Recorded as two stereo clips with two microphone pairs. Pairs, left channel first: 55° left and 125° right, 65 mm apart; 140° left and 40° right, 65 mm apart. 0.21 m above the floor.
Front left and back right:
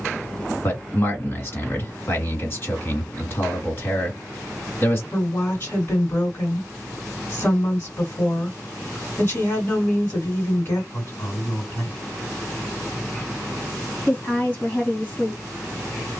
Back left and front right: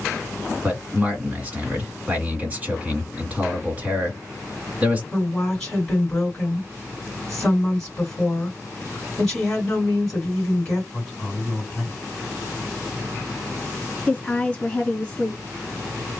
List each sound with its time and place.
0.6 s a man speaking: 15° left, 1.7 m
5.1 s a woman speaking: 60° left, 1.8 m
10.9 s a man speaking: 50° left, 2.0 m
14.1 s a woman speaking: 90° left, 1.6 m